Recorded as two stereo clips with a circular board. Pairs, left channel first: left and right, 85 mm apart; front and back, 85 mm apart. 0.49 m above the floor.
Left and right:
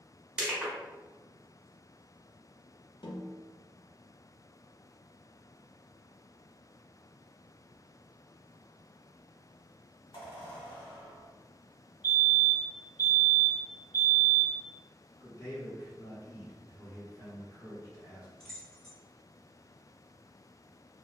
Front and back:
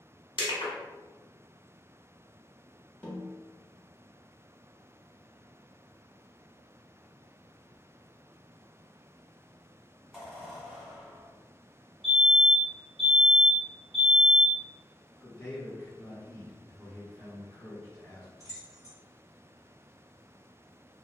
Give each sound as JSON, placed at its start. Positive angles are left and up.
{"t": 0.4, "sound": "crushing", "azimuth_deg": -10, "distance_m": 0.9}
{"t": 3.0, "sound": "a snare drum", "azimuth_deg": 70, "distance_m": 0.8}
{"t": 7.7, "sound": "a squeak", "azimuth_deg": 90, "distance_m": 1.5}
{"t": 12.0, "sound": "a fire alarm", "azimuth_deg": -135, "distance_m": 2.0}
{"t": 15.2, "sound": "a man speaking", "azimuth_deg": 65, "distance_m": 1.6}
{"t": 18.4, "sound": "keys jangling", "azimuth_deg": 10, "distance_m": 0.7}